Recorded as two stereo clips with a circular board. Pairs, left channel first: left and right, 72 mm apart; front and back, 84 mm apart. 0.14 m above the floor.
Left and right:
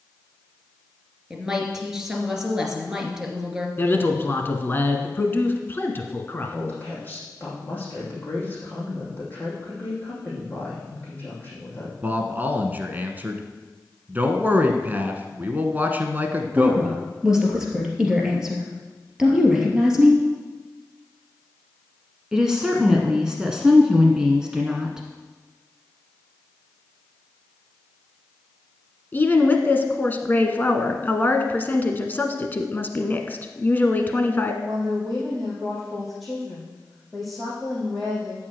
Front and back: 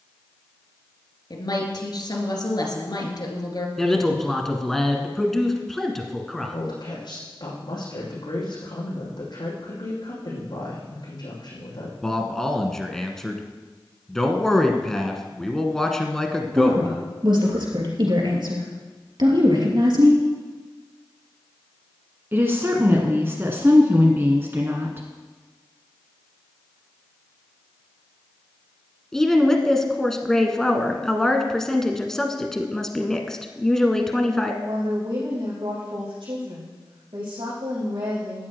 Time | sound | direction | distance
1.3 | a woman speaking | 10° right | 2.5 m
3.8 | a man speaking | 85° left | 1.5 m
6.5 | a woman speaking | 25° left | 5.5 m
12.0 | a man speaking | 75° right | 1.2 m
16.6 | a woman speaking | 170° right | 3 m
22.3 | a woman speaking | 160° right | 1.2 m
29.1 | a woman speaking | 80° left | 1.2 m
34.6 | a woman speaking | straight behind | 4 m